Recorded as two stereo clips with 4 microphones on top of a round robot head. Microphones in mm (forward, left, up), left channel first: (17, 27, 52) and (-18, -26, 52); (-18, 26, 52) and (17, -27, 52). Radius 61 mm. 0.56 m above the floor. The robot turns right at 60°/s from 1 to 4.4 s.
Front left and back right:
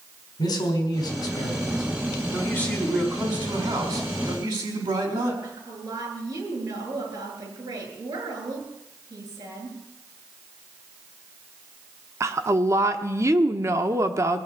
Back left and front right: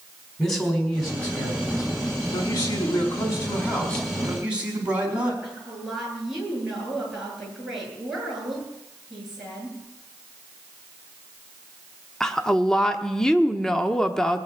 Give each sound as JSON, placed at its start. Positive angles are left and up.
{"t": 0.4, "sound": "a man speaking", "azimuth_deg": 40, "distance_m": 4.5}
{"t": 2.3, "sound": "a man speaking", "azimuth_deg": 110, "distance_m": 5.0}
{"t": 5.4, "sound": "a woman speaking", "azimuth_deg": -140, "distance_m": 10.0}
{"t": 12.2, "sound": "a woman speaking", "azimuth_deg": -155, "distance_m": 1.0}